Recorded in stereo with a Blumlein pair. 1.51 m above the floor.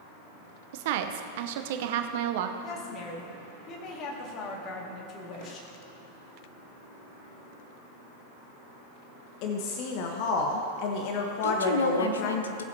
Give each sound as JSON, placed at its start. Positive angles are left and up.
{"t": 0.7, "sound": "a woman speaking", "azimuth_deg": -50, "distance_m": 0.7}
{"t": 2.6, "sound": "a woman speaking", "azimuth_deg": 35, "distance_m": 2.0}
{"t": 9.4, "sound": "a woman speaking", "azimuth_deg": 45, "distance_m": 1.0}
{"t": 11.4, "sound": "a woman speaking", "azimuth_deg": 70, "distance_m": 0.8}